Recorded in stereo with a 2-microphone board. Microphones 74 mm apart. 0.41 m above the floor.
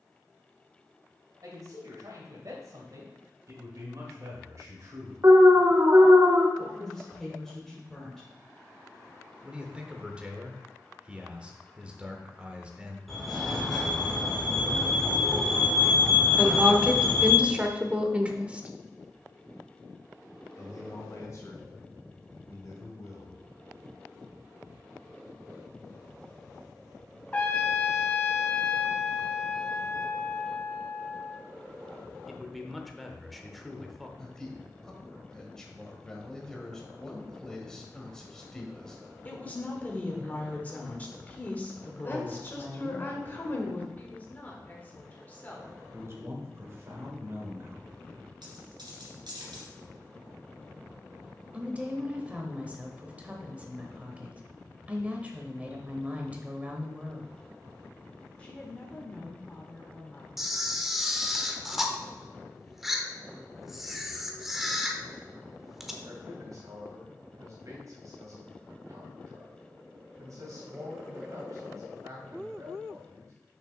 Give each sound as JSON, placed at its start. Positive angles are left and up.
{"t": 1.4, "sound": "a man speaking", "side_deg": -55, "distance_m": 2.0}
{"t": 3.5, "sound": "a man speaking", "side_deg": -50, "distance_m": 1.2}
{"t": 5.2, "sound": "an alarm", "side_deg": -40, "distance_m": 0.6}
{"t": 6.6, "sound": "a woman speaking", "side_deg": 5, "distance_m": 1.7}
{"t": 9.4, "sound": "a man speaking", "side_deg": -15, "distance_m": 1.0}
{"t": 13.1, "sound": "a fire alarm", "side_deg": 0, "distance_m": 1.8}
{"t": 16.4, "sound": "a woman speaking", "side_deg": -15, "distance_m": 0.8}
{"t": 20.6, "sound": "a man speaking", "side_deg": 45, "distance_m": 1.8}
{"t": 27.3, "sound": "a trumpet", "side_deg": 20, "distance_m": 0.9}
{"t": 32.3, "sound": "a man speaking", "side_deg": 0, "distance_m": 0.8}
{"t": 34.2, "sound": "a man speaking", "side_deg": 10, "distance_m": 1.5}
{"t": 39.2, "sound": "a woman speaking", "side_deg": 20, "distance_m": 1.1}
{"t": 42.0, "sound": "a woman speaking", "side_deg": 30, "distance_m": 1.4}
{"t": 44.0, "sound": "a woman speaking", "side_deg": 25, "distance_m": 1.4}
{"t": 45.9, "sound": "a man speaking", "side_deg": -40, "distance_m": 1.7}
{"t": 48.4, "sound": "a dropped coin", "side_deg": -85, "distance_m": 2.0}
{"t": 51.5, "sound": "a woman speaking", "side_deg": -20, "distance_m": 1.3}
{"t": 58.4, "sound": "a woman speaking", "side_deg": 15, "distance_m": 0.9}
{"t": 60.4, "sound": "a camera shutter", "side_deg": -5, "distance_m": 0.8}
{"t": 66.0, "sound": "a man speaking", "side_deg": -50, "distance_m": 3.0}